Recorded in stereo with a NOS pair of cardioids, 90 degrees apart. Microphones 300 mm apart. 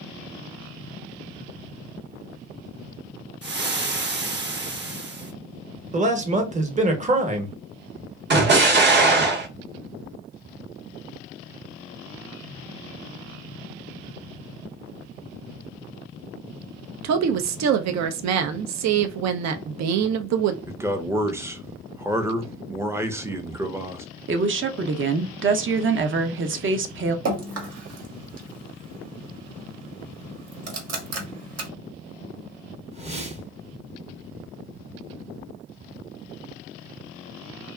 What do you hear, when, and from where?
3.4 s frying: 35° right, 0.9 m
5.9 s a man speaking: 25° right, 0.9 m
8.3 s an explosion: 35° right, 0.8 m
17.0 s a woman speaking: 65° right, 0.5 m
20.7 s a man speaking: 10° right, 0.6 m
24.3 s a woman speaking: 40° right, 0.7 m
27.2 s dripping: 60° right, 1.0 m
32.9 s a whoosh: 20° right, 0.8 m